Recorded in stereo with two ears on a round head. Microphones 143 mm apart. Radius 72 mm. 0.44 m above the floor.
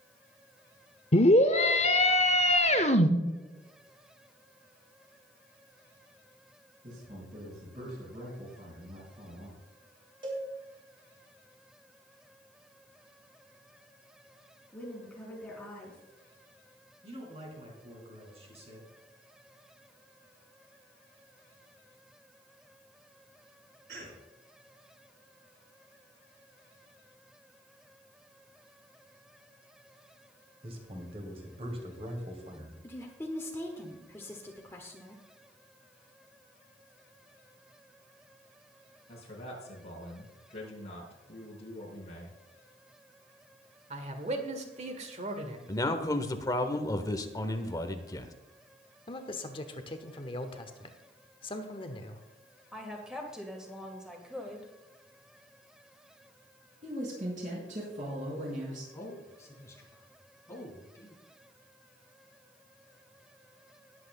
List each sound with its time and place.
1.1 s a scream: 40° left (ahead or behind), 1.0 m
6.8 s a man speaking: 45° right (ahead or behind), 4.5 m
10.2 s a cowbell: 30° right (ahead or behind), 3 m
14.7 s a woman speaking: 10° left (ahead or behind), 5.5 m
17.0 s a man speaking: 40° right (ahead or behind), 4.5 m
23.9 s a cough: 75° right (ahead or behind), 5.5 m
30.6 s a man speaking: 35° right (ahead or behind), 2.5 m
32.8 s a woman speaking: 15° left (ahead or behind), 1.2 m
39.1 s a man speaking: 40° left (ahead or behind), 4.5 m
43.9 s a man speaking: 45° right (ahead or behind), 1.7 m
45.7 s a man speaking: 20° left (ahead or behind), 1.2 m
49.1 s a man speaking: 30° left (ahead or behind), 1.2 m
52.7 s a woman speaking: 5° right (ahead or behind), 2 m
56.8 s a woman speaking: 45° right (ahead or behind), 5.5 m
58.9 s a man speaking: 20° left (ahead or behind), 3.5 m